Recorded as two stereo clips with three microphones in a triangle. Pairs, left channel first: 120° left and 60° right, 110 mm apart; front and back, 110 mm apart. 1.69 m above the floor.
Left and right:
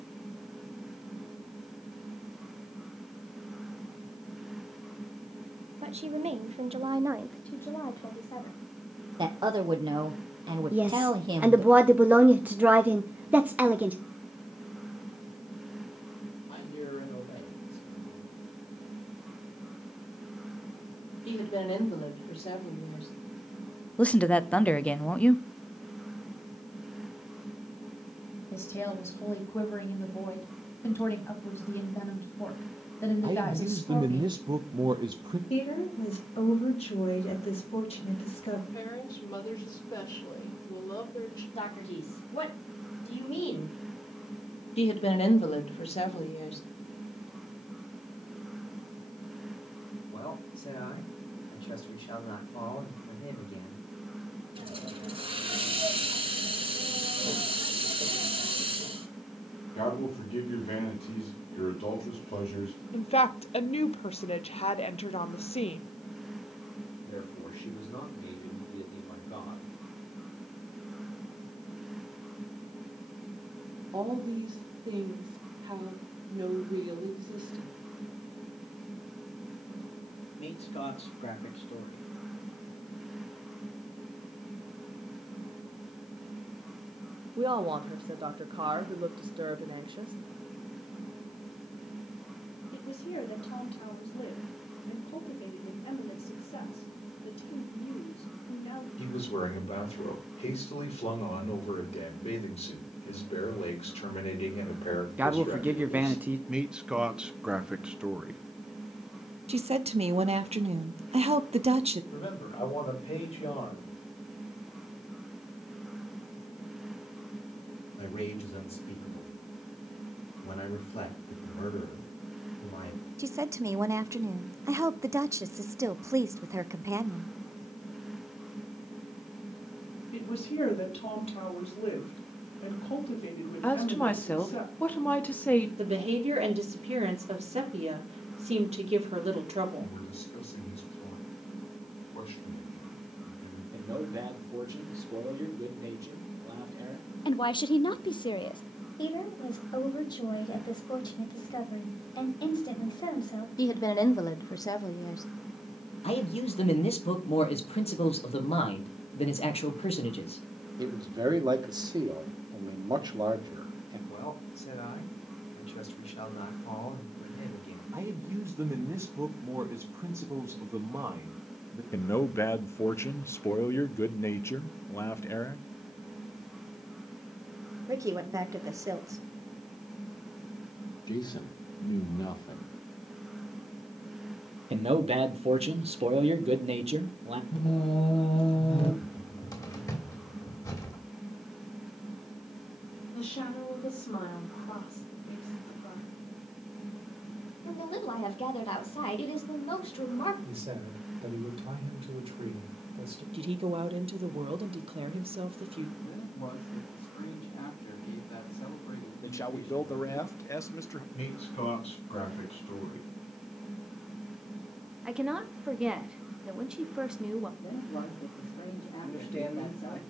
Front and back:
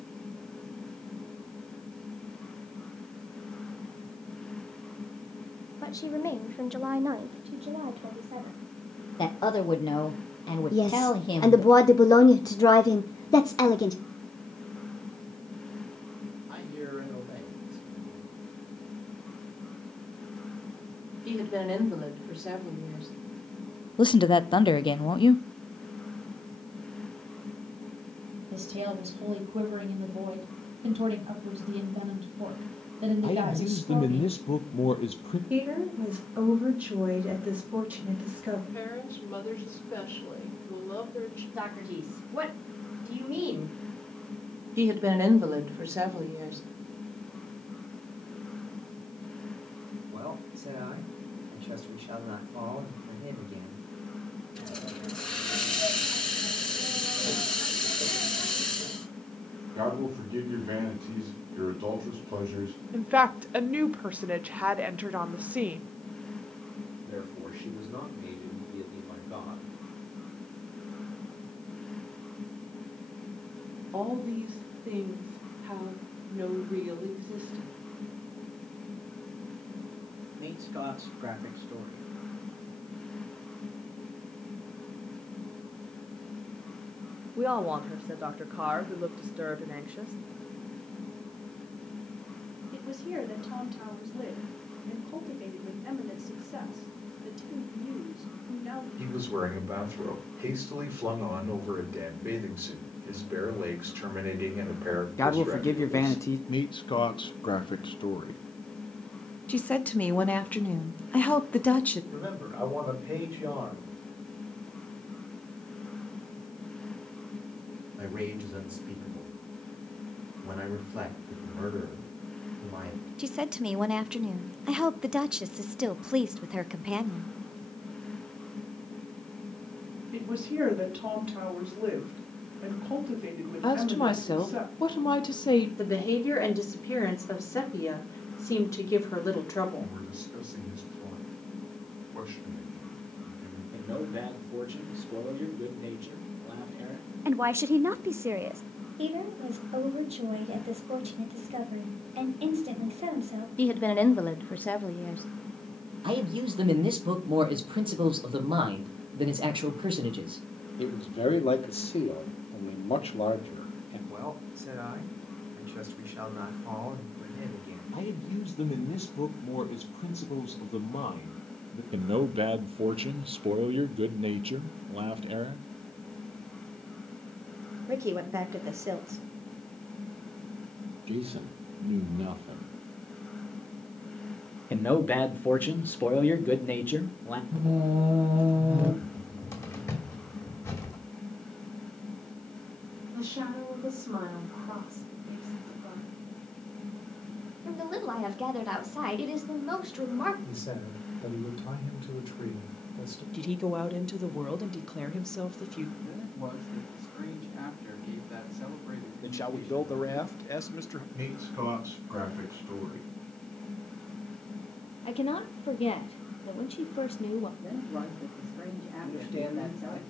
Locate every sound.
5.8 s a woman speaking: 50° right, 1.2 m; by 8.6 s 165° left, 1.5 m
9.2 s a woman speaking: 30° right, 0.8 m
10.7 s a woman speaking: 5° left, 0.7 m
16.5 s a man speaking: 100° left, 4.5 m
21.2 s a woman speaking: 95° left, 5.5 m
24.0 s a woman speaking: 45° left, 0.5 m
28.5 s a woman speaking: 175° right, 2 m
33.2 s a man speaking: 20° right, 0.6 m
35.5 s a woman speaking: 105° left, 3.5 m
38.7 s a woman speaking: 70° left, 2.5 m
41.5 s a man speaking: 105° left, 5 m
44.8 s a woman speaking: 115° left, 1.9 m
50.1 s a man speaking: 150° left, 2 m
54.5 s a hiss: 85° right, 3.5 m
59.8 s a man speaking: 125° left, 3.5 m
62.9 s a woman speaking: 105° left, 0.8 m
67.0 s a man speaking: 95° left, 4.5 m
73.9 s a woman speaking: 105° right, 2.5 m
80.4 s a man speaking: 120° left, 2.5 m
87.4 s a woman speaking: 100° right, 0.7 m
92.7 s a woman speaking: 95° left, 4 m
99.0 s a man speaking: 110° left, 5.5 m
105.2 s a man speaking: 5° right, 0.6 m
106.5 s a man speaking: 20° left, 0.8 m
109.5 s a woman speaking: 75° right, 0.7 m
112.1 s a man speaking: 110° left, 5.5 m
118.0 s a man speaking: 105° left, 4.5 m
123.2 s a woman speaking: 105° right, 0.6 m
130.1 s a woman speaking: 105° left, 4.5 m
133.6 s a woman speaking: 45° left, 1.5 m
135.8 s a woman speaking: 60° right, 2.5 m
139.8 s a man speaking: 100° left, 6 m
143.7 s a man speaking: 120° right, 2.5 m
147.2 s a woman speaking: 125° left, 0.6 m
149.0 s a woman speaking: 170° left, 2 m
153.6 s a woman speaking: 70° left, 0.7 m
156.0 s a man speaking: 140° left, 1.5 m
160.8 s a man speaking: 15° right, 1.4 m
164.1 s a man speaking: 115° left, 2 m
167.9 s a man speaking: straight ahead, 1.1 m
171.9 s a man speaking: 175° right, 0.7 m
177.9 s a woman speaking: 120° right, 1.5 m
181.1 s a man speaking: 165° left, 1.5 m
184.7 s a man speaking: 70° right, 1.3 m
187.5 s singing: 110° left, 3 m
189.0 s a cupboard door: 65° left, 3 m
193.1 s a woman speaking: 115° left, 4 m
197.7 s a woman speaking: 95° left, 3 m
200.4 s a man speaking: 45° right, 2 m
203.3 s a woman speaking: 85° right, 1.2 m
206.0 s a man speaking: 90° left, 3.5 m
209.2 s a man speaking: 60° left, 1.0 m
211.1 s a man speaking: 115° left, 5.5 m
215.1 s a woman speaking: 25° left, 1.2 m
217.6 s a man speaking: 90° left, 3.5 m
219.0 s a man speaking: 55° left, 1.8 m